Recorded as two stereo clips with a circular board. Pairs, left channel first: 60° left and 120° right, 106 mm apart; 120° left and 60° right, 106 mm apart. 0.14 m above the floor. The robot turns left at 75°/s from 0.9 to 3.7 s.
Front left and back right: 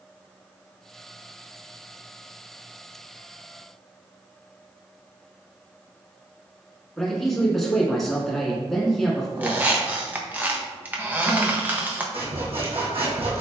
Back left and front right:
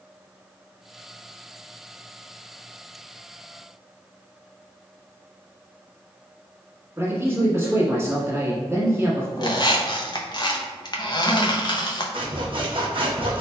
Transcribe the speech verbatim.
But I can easily persuade myself that I had been here before.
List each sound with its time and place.
7.0 s a man speaking: 25° right, 1.1 m
9.4 s a squeak: 165° left, 1.0 m
12.1 s sawing: 95° right, 1.3 m